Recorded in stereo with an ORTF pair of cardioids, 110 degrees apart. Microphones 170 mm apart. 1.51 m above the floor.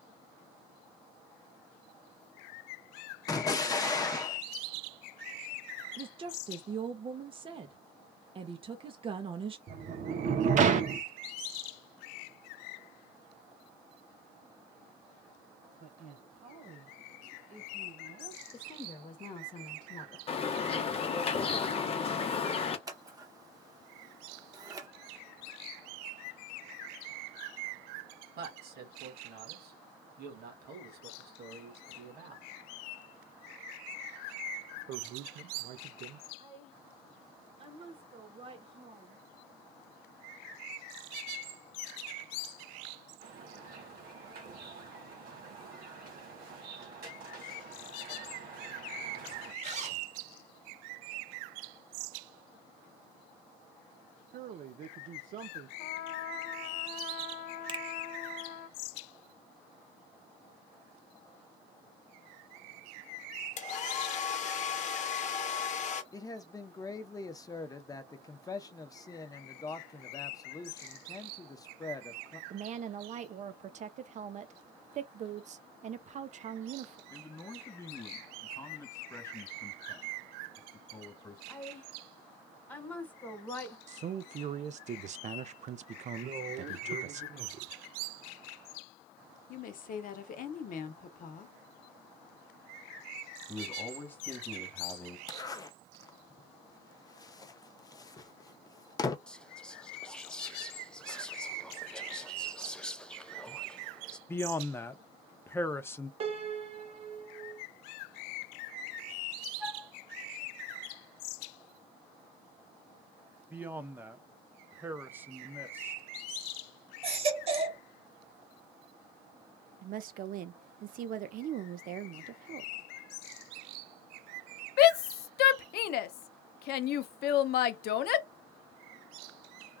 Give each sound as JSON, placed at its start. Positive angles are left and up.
{"t": 3.3, "sound": "an explosion", "azimuth_deg": 20, "distance_m": 0.8}
{"t": 6.0, "sound": "a woman speaking", "azimuth_deg": -30, "distance_m": 0.7}
{"t": 9.7, "sound": "a sliding door", "azimuth_deg": -45, "distance_m": 0.7}
{"t": 15.8, "sound": "a woman speaking", "azimuth_deg": -55, "distance_m": 1.3}
{"t": 18.5, "sound": "a woman speaking", "azimuth_deg": 30, "distance_m": 1.1}
{"t": 20.3, "sound": "a bird", "azimuth_deg": 35, "distance_m": 0.8}
{"t": 22.9, "sound": "scissors", "azimuth_deg": -20, "distance_m": 1.0}
{"t": 28.4, "sound": "a man speaking", "azimuth_deg": -70, "distance_m": 1.7}
{"t": 34.9, "sound": "a man speaking", "azimuth_deg": -60, "distance_m": 0.7}
{"t": 36.4, "sound": "a woman speaking", "azimuth_deg": -35, "distance_m": 1.2}
{"t": 43.2, "sound": "a bird", "azimuth_deg": -65, "distance_m": 1.5}
{"t": 49.6, "sound": "a zipper", "azimuth_deg": -45, "distance_m": 1.1}
{"t": 54.3, "sound": "a man speaking", "azimuth_deg": -50, "distance_m": 0.5}
{"t": 55.8, "sound": "a trumpet", "azimuth_deg": 55, "distance_m": 0.5}
{"t": 57.7, "sound": "a finger snap", "azimuth_deg": -30, "distance_m": 0.6}
{"t": 63.6, "sound": "a hair dryer", "azimuth_deg": 45, "distance_m": 0.9}
{"t": 66.1, "sound": "a man speaking", "azimuth_deg": 20, "distance_m": 0.7}
{"t": 72.5, "sound": "a woman speaking", "azimuth_deg": -45, "distance_m": 0.7}
{"t": 77.1, "sound": "a man speaking", "azimuth_deg": 15, "distance_m": 1.6}
{"t": 81.5, "sound": "a woman speaking", "azimuth_deg": 10, "distance_m": 1.5}
{"t": 83.9, "sound": "a man speaking", "azimuth_deg": -45, "distance_m": 0.5}
{"t": 86.2, "sound": "a man speaking", "azimuth_deg": -50, "distance_m": 1.1}
{"t": 89.5, "sound": "a woman speaking", "azimuth_deg": 55, "distance_m": 0.9}
{"t": 93.5, "sound": "a man speaking", "azimuth_deg": 15, "distance_m": 1.6}
{"t": 95.3, "sound": "a zipper", "azimuth_deg": 20, "distance_m": 0.5}
{"t": 99.3, "sound": "whispering", "azimuth_deg": 5, "distance_m": 0.6}
{"t": 104.3, "sound": "a man speaking", "azimuth_deg": 15, "distance_m": 0.5}
{"t": 106.2, "sound": "a piano", "azimuth_deg": -35, "distance_m": 1.0}
{"t": 109.6, "sound": "a flute", "azimuth_deg": -5, "distance_m": 0.7}
{"t": 113.5, "sound": "a man speaking", "azimuth_deg": -10, "distance_m": 0.7}
{"t": 117.0, "sound": "a baby crying", "azimuth_deg": -35, "distance_m": 1.2}
{"t": 119.8, "sound": "a woman speaking", "azimuth_deg": -55, "distance_m": 0.5}
{"t": 124.8, "sound": "a shout", "azimuth_deg": 65, "distance_m": 0.5}